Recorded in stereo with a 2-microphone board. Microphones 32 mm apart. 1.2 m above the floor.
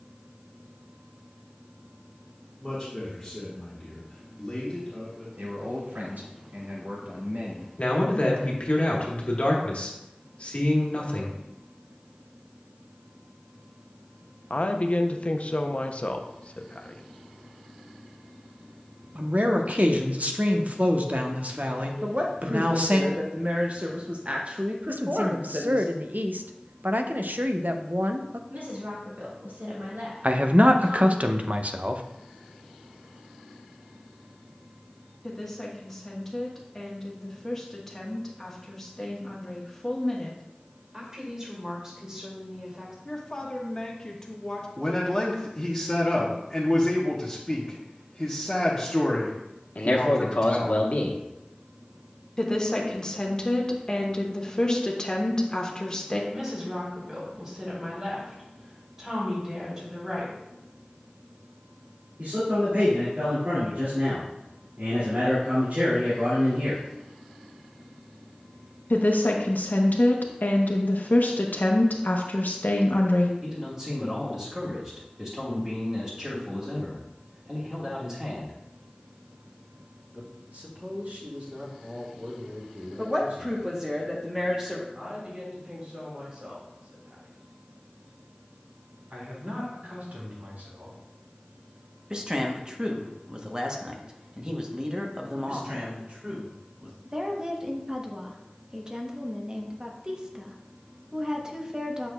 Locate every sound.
2.6 s a man speaking: 5° left (ahead or behind), 1.5 m
5.4 s a man speaking: 80° right, 2 m
7.8 s a man speaking: 45° left (ahead or behind), 1.4 m
14.5 s a woman speaking: 45° left (ahead or behind), 0.6 m
19.1 s a man speaking: 55° right (ahead or behind), 0.8 m
22.0 s a woman speaking: 45° right (ahead or behind), 0.5 m
24.9 s a woman speaking: 80° right, 0.5 m
28.5 s a woman speaking: 85° right, 1.7 m
30.2 s a man speaking: 50° right (ahead or behind), 0.5 m
35.2 s a woman speaking: 10° left (ahead or behind), 1.3 m
40.9 s a woman speaking: 20° right (ahead or behind), 1.9 m
43.0 s a woman speaking: 20° left (ahead or behind), 1.3 m
44.8 s a man speaking: 5° left (ahead or behind), 0.9 m
49.8 s a man speaking: 55° left (ahead or behind), 1.1 m
52.4 s a woman speaking: 25° left (ahead or behind), 1.1 m
56.3 s a woman speaking: 20° right (ahead or behind), 3 m
62.2 s a man speaking: 65° right (ahead or behind), 2.5 m
68.9 s a woman speaking: 80° left, 0.8 m
73.4 s a man speaking: 30° right (ahead or behind), 1.6 m
80.1 s a man speaking: 60° right (ahead or behind), 3 m
83.0 s a woman speaking: 20° right (ahead or behind), 1.0 m
85.0 s a woman speaking: 40° right (ahead or behind), 2.5 m
89.1 s a man speaking: 75° right (ahead or behind), 3 m
92.1 s a man speaking: 25° right (ahead or behind), 0.9 m
95.5 s a man speaking: 45° right (ahead or behind), 2.5 m
97.0 s a woman speaking: 25° right (ahead or behind), 0.9 m